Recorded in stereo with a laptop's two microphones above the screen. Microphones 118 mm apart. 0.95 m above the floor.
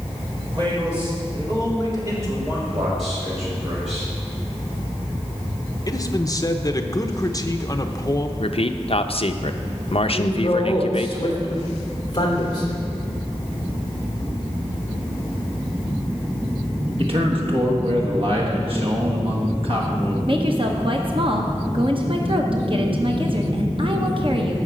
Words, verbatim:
Wales evolving into one part stretch of verse. It has been said that a good critique on a poem... Repeat, top secret. Martian fever incubates with... thunders. He turns toward where the light had shone among the cottonwood. Make yourself quite small, go into my throat, get into my gizzard, and I will carry you.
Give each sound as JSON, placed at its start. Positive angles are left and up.
{"t": 0.5, "sound": "a man speaking", "side_deg": -55, "distance_m": 3.5}
{"t": 2.7, "sound": "a man speaking", "side_deg": -75, "distance_m": 5.0}
{"t": 5.9, "sound": "a man speaking", "side_deg": 30, "distance_m": 0.7}
{"t": 8.4, "sound": "a man speaking", "side_deg": 55, "distance_m": 0.5}
{"t": 10.1, "sound": "a man speaking", "side_deg": 35, "distance_m": 3.0}
{"t": 17.0, "sound": "a man speaking", "side_deg": -50, "distance_m": 1.3}
{"t": 20.3, "sound": "a woman speaking", "side_deg": -45, "distance_m": 0.8}